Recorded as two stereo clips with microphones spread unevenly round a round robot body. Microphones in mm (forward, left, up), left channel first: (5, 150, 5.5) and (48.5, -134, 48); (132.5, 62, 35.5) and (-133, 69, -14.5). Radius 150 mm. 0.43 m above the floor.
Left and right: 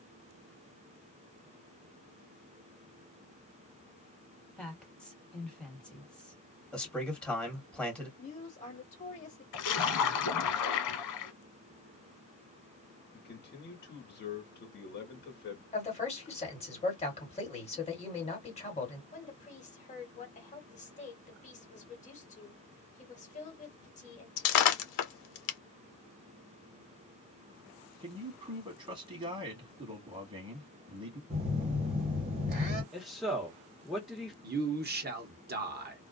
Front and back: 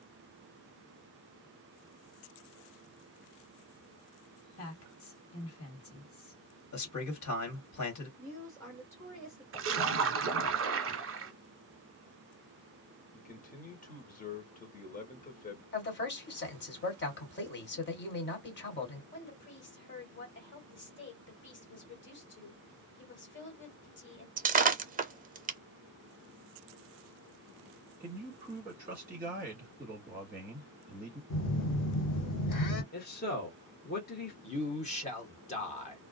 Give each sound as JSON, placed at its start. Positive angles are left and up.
{"t": 4.6, "sound": "a woman speaking", "azimuth_deg": 20, "distance_m": 1.7}
{"t": 6.7, "sound": "a man speaking", "azimuth_deg": 20, "distance_m": 1.4}
{"t": 8.2, "sound": "a woman speaking", "azimuth_deg": 85, "distance_m": 1.3}
{"t": 9.5, "sound": "a splash", "azimuth_deg": 135, "distance_m": 0.9}
{"t": 13.1, "sound": "a man speaking", "azimuth_deg": 60, "distance_m": 1.2}
{"t": 15.7, "sound": "a man speaking", "azimuth_deg": 45, "distance_m": 1.8}
{"t": 19.1, "sound": "a woman speaking", "azimuth_deg": 45, "distance_m": 1.7}
{"t": 24.4, "sound": "breaking glass", "azimuth_deg": 120, "distance_m": 0.7}
{"t": 28.0, "sound": "a man speaking", "azimuth_deg": -145, "distance_m": 1.2}
{"t": 31.3, "sound": "a phone buzzing", "azimuth_deg": -20, "distance_m": 1.6}
{"t": 32.9, "sound": "a man speaking", "azimuth_deg": 25, "distance_m": 1.0}
{"t": 34.4, "sound": "a man speaking", "azimuth_deg": -60, "distance_m": 0.9}